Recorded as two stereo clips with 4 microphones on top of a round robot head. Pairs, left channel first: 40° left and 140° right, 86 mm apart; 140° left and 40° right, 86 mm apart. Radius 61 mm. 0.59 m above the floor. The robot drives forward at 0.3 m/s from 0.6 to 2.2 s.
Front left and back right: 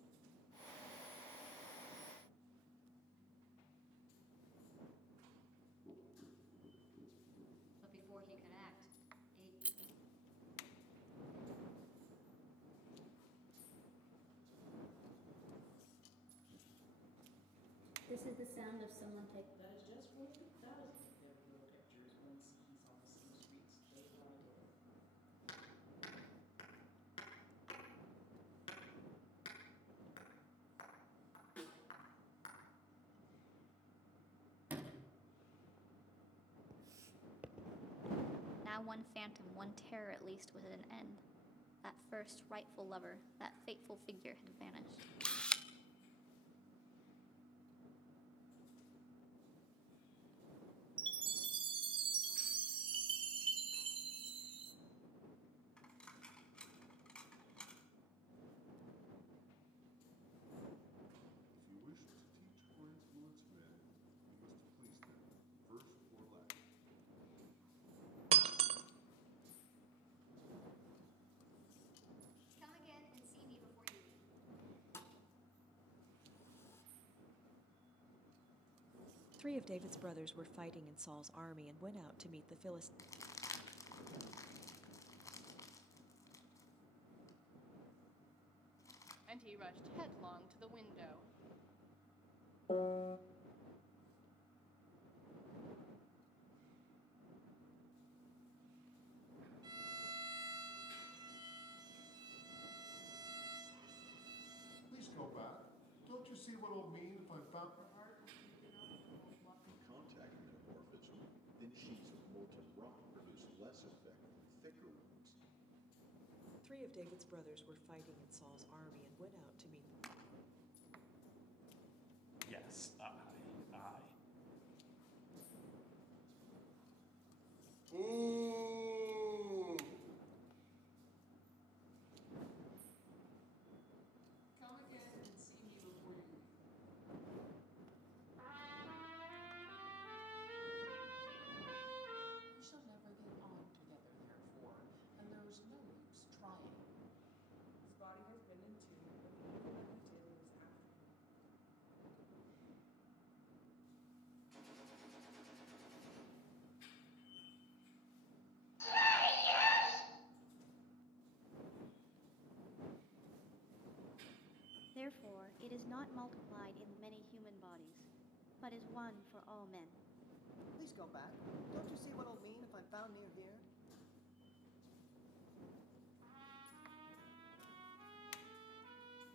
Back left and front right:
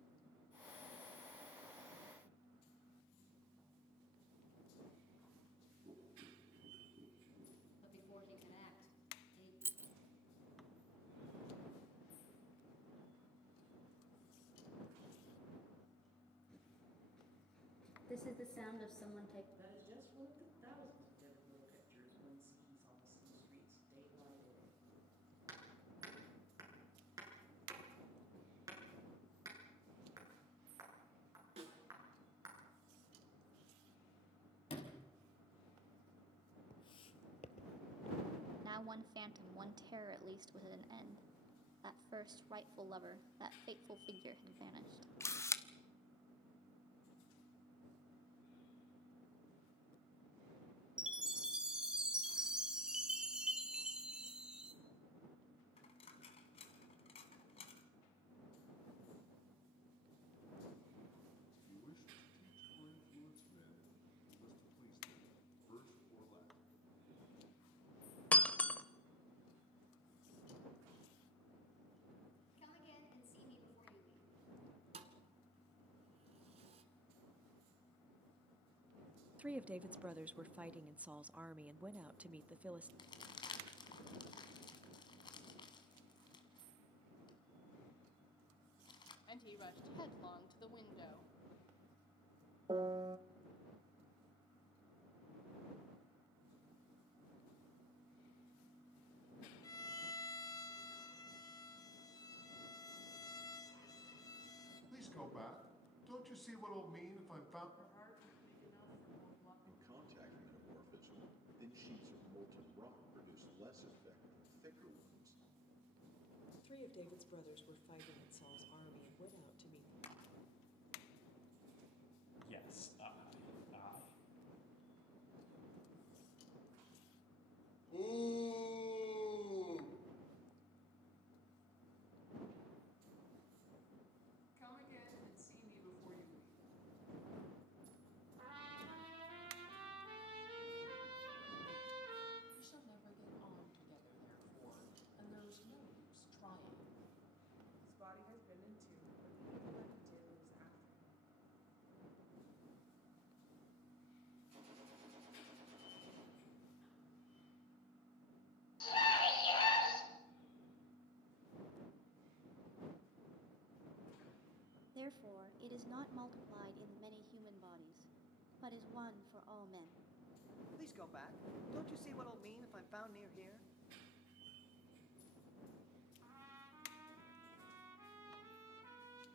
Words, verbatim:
But before he could act, he... This is the sound of someone taking... That is just for the thousands of little pictures when he sees on the streets day by day. Now one phantom, one terror at least was at an end. That first rightful lover, that fateful figure had vanished. Three of David's brothers were fighting in Saul's army and went out to meet the Philistines. And he rushed headlong to the window. Please go back. Don't you see what it'll mean if I found her heart? Contact metamorphism, thin sheets of molten rock produce less effect than thicker ones. Three of David's brothers were fighting in Saul's army and went out to meet them. Yes, I, I. Ooh. Come again and see me before you leave. There's no use trying. His body has been entombed, but the evil that he did was after him. Therefore, it is not multiplied in many human bodies, but is one for all men. Please go back. Don't you see what it'll mean if I'm found near here?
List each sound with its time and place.
5.8 s tapping: 25° right, 7.5 m
7.8 s a woman speaking: 140° left, 5.5 m
9.6 s keys jangling: 80° right, 0.6 m
16.5 s typing on a keyboard: 140° right, 4 m
19.6 s a woman speaking: 25° left, 9.5 m
25.5 s hammering: 15° left, 7 m
31.6 s a snare drum: 35° right, 8 m
34.7 s a sliding door: 150° left, 5 m
36.7 s footsteps: 175° left, 0.9 m; by 38.3 s 120° left, 1.1 m
38.6 s a woman speaking: 50° right, 1.1 m
45.2 s a camera shutter: 110° left, 1.3 m
51.0 s a chime: 120° right, 2 m
55.8 s a dropped coin: 120° left, 2.5 m
61.5 s a man speaking: straight behind, 5 m
68.3 s breaking glass: 145° right, 1.0 m
72.6 s a woman speaking: 135° left, 5.5 m
74.9 s a thud: 25° right, 1.8 m
79.4 s a woman speaking: 75° right, 0.7 m
83.0 s crumpling: 95° left, 2 m
89.3 s a woman speaking: 145° left, 1.5 m
92.7 s a piano: 10° left, 0.7 m
99.6 s a violin: straight behind, 2.5 m
104.9 s a man speaking: 50° left, 5 m
107.8 s a woman speaking: 80° left, 4 m
109.7 s a man speaking: 90° right, 9.5 m
116.6 s a woman speaking: 140° left, 2.5 m
120.0 s crushing: 130° left, 3.5 m
122.4 s a man speaking: 125° left, 3.5 m
127.9 s a shout: 155° left, 2.5 m
134.6 s a woman speaking: 75° left, 6 m
138.4 s a trumpet: 70° right, 5 m
142.5 s a woman speaking: 175° left, 4.5 m
147.8 s a woman speaking: 15° left, 4 m
154.5 s a gunshot: 45° right, 10 m
158.8 s a scream: 105° left, 6.5 m
164.9 s a woman speaking: 35° right, 1.3 m
170.8 s a man speaking: 55° left, 1.7 m
176.2 s a trumpet: 100° right, 3.5 m